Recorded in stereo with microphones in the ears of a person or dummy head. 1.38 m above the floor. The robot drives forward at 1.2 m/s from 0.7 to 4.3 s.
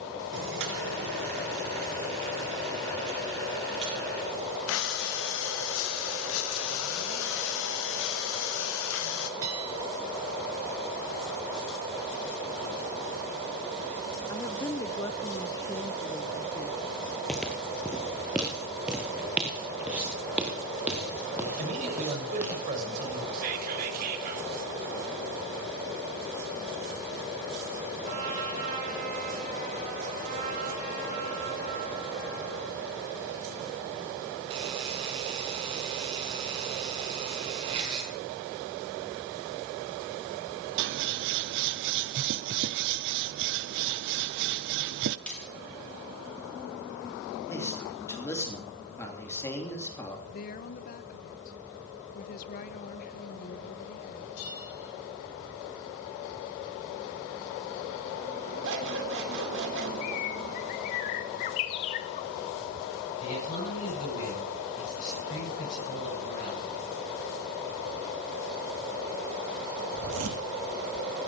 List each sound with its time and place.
0.3 s boiling: 60° right (ahead or behind), 3 m; by 4.6 s 25° right (ahead or behind), 6 m
4.7 s breathing: 70° left (ahead or behind), 1.1 m
9.4 s a bell: 15° right (ahead or behind), 10 m
14.3 s a woman speaking: 15° left (ahead or behind), 0.7 m
17.3 s footsteps: centre (ahead or behind), 1.5 m; by 22.6 s 10° right (ahead or behind), 3 m
21.6 s a man speaking: 40° right (ahead or behind), 7.5 m
23.3 s whispering: 45° right (ahead or behind), 3 m
28.0 s a trumpet: 45° right (ahead or behind), 6 m
34.5 s a buzzer: 30° right (ahead or behind), 4.5 m
40.8 s scissors: 55° right (ahead or behind), 0.5 m
45.3 s cutlery clinking: 5° left (ahead or behind), 2.5 m
47.5 s a man speaking: 15° left (ahead or behind), 3.5 m
50.3 s a woman speaking: 50° left (ahead or behind), 0.8 m
54.4 s a bell: 70° left (ahead or behind), 2.5 m
58.6 s scissors: 70° right (ahead or behind), 3 m
60.0 s a bird: 30° left (ahead or behind), 0.6 m
63.2 s a man speaking: 40° left (ahead or behind), 7.5 m
69.9 s a zipper: 75° right (ahead or behind), 3 m